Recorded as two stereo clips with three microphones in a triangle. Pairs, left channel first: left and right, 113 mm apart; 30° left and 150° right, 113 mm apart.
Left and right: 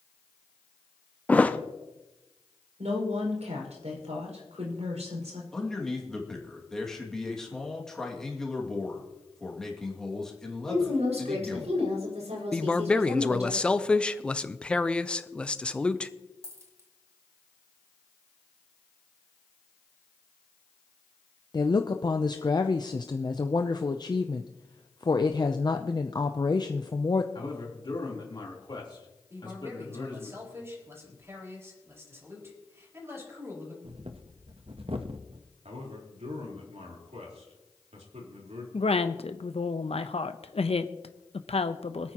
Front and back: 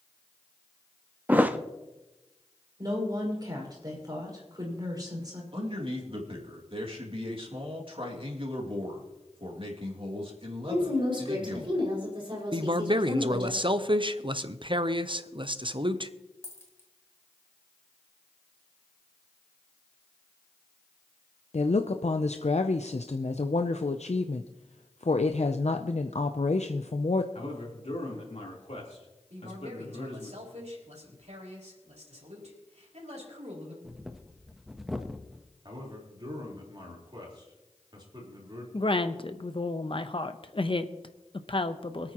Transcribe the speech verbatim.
No one cat, they thought, could nurse in such. Underneath the picker, there should be a small triangular bore for making holes in Hence, leather in most and in groups, the earworm. females of the several The species are barbarians were less feminine. selfish, less imperious, less dissolute. They look upon this gravity system as a wonderful achievement, for it has not been in operation for more. However, Durham, at my request, The has put an barbarians were less advertisement. selfish, less imperious, less dissolute, and less cruel of a. However, Durham, at my request, has put an advertisement. Granted, with all my heart, a hint, a palpable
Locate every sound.
1.3 s a thud: 150° left, 0.7 m
2.8 s a woman speaking: 95° right, 5.5 m
5.5 s a man speaking: 175° left, 2.5 m
10.7 s a woman speaking: 105° right, 6 m
12.5 s a man speaking: 170° left, 0.7 m
16.4 s a dropped coin: 30° right, 1.9 m
21.5 s a woman speaking: 40° left, 0.5 m
27.4 s a man speaking: 40° left, 3.5 m
29.3 s a man speaking: 160° right, 4 m
33.8 s breathing: 60° right, 1.0 m
35.6 s a man speaking: 100° right, 4 m
38.7 s a woman speaking: 65° left, 0.8 m